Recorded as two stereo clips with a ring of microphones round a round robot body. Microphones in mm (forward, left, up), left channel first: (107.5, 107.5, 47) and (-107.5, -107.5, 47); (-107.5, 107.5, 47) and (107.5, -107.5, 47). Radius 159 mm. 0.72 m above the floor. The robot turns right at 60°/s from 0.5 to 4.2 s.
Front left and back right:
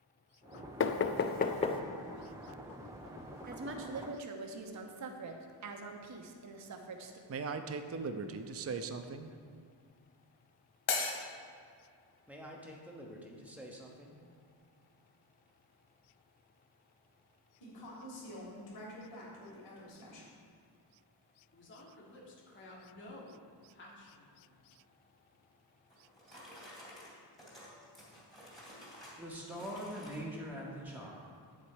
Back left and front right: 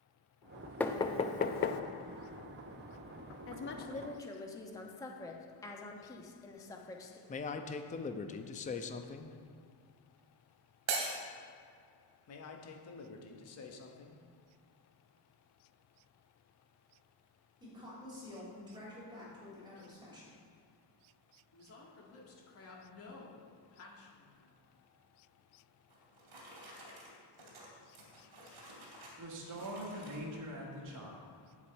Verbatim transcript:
As much literature was used on suffrage as on peace in the suffrage state. May I take the liberty to say something? May I take the liberty to say something? He caught the seal and dragged it back toward the gunner's session. It was on her lips to cry out no with passion. Restore the nature and the charm.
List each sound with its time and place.
0.8 s knocking: 50° left, 0.6 m; by 1.8 s 115° left, 0.6 m
3.5 s a woman speaking: 170° left, 1.0 m; by 7.2 s 150° right, 1.0 m
7.3 s a man speaking: 165° right, 0.6 m
10.9 s breaking glass: 5° left, 1.5 m
12.3 s a man speaking: 140° left, 1.2 m
17.6 s a woman speaking: 30° left, 3 m
21.5 s a woman speaking: 95° left, 1.9 m
25.9 s a drawer: 45° right, 2.5 m
29.2 s a man speaking: 50° right, 1.7 m